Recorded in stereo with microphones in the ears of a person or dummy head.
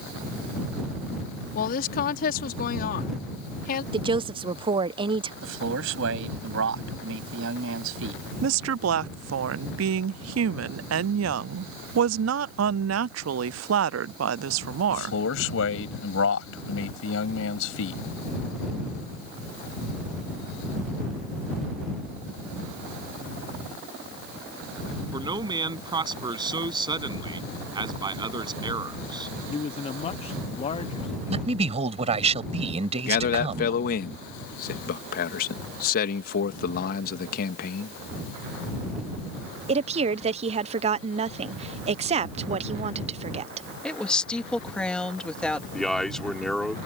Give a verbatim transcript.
While this contest was going on, did Joseph's report any time? The floor swayed and rocked beneath the young man's feet. Mister Blackthorne, being human and young, was not unnaturally flattered by this remark. The floor swayed and rocked beneath the young man's feet. For no man prospers so suddenly as by others' errors. He was in a much larger... Let me behold what I shall be in days Gather to come. Gather that fellow in, said Buck Patterson, setting forth the lines of the campaign. It appeared that he had forgotten nothing, except what he wanted to forget. It was steeple-crowned without... The eyes were narrowed.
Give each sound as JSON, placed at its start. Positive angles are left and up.
{"t": 1.6, "sound": "a woman speaking", "side_deg": 50}
{"t": 3.9, "sound": "a woman speaking", "side_deg": -25}
{"t": 5.4, "sound": "a man speaking", "side_deg": -80}
{"t": 8.4, "sound": "a woman speaking", "side_deg": -75}
{"t": 14.9, "sound": "a man speaking", "side_deg": 85}
{"t": 25.1, "sound": "a man speaking", "side_deg": -25}
{"t": 29.5, "sound": "a man speaking", "side_deg": 30}
{"t": 31.3, "sound": "a man speaking", "side_deg": -35}
{"t": 33.0, "sound": "a man speaking", "side_deg": 50}
{"t": 39.7, "sound": "a woman speaking", "side_deg": -35}
{"t": 43.8, "sound": "a woman speaking", "side_deg": 5}
{"t": 45.7, "sound": "a man speaking", "side_deg": 5}